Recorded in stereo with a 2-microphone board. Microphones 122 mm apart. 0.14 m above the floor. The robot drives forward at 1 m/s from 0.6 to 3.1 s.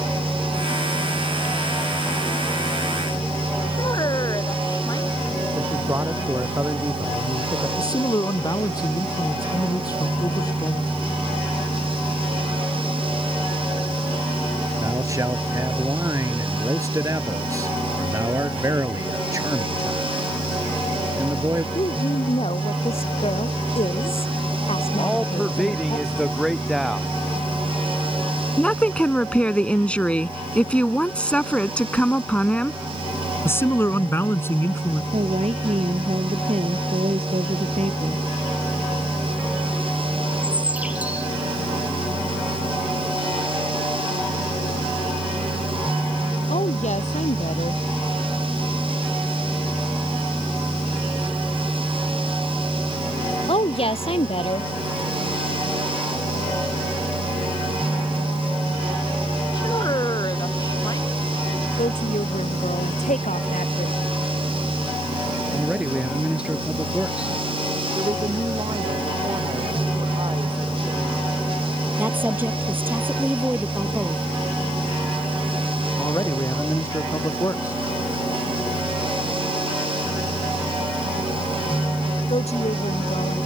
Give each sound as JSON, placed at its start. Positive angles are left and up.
{"t": 3.7, "sound": "a woman speaking", "side_deg": 30}
{"t": 5.5, "sound": "a man speaking", "side_deg": -25}
{"t": 7.8, "sound": "a man speaking", "side_deg": 35}
{"t": 14.8, "sound": "a man speaking", "side_deg": -25}
{"t": 21.8, "sound": "a woman speaking", "side_deg": 50}
{"t": 25.0, "sound": "a man speaking", "side_deg": 0}
{"t": 28.6, "sound": "a woman speaking", "side_deg": 10}
{"t": 33.5, "sound": "a man speaking", "side_deg": 20}
{"t": 35.1, "sound": "a woman speaking", "side_deg": -65}
{"t": 40.4, "sound": "a bird", "side_deg": -10}
{"t": 46.5, "sound": "a woman speaking", "side_deg": 70}
{"t": 53.5, "sound": "a woman speaking", "side_deg": 50}
{"t": 59.5, "sound": "a woman speaking", "side_deg": 35}
{"t": 61.8, "sound": "a woman speaking", "side_deg": 80}
{"t": 65.5, "sound": "a man speaking", "side_deg": -10}
{"t": 68.0, "sound": "a woman speaking", "side_deg": -40}
{"t": 72.0, "sound": "a woman speaking", "side_deg": -15}
{"t": 76.0, "sound": "a man speaking", "side_deg": 25}
{"t": 82.3, "sound": "a woman speaking", "side_deg": 60}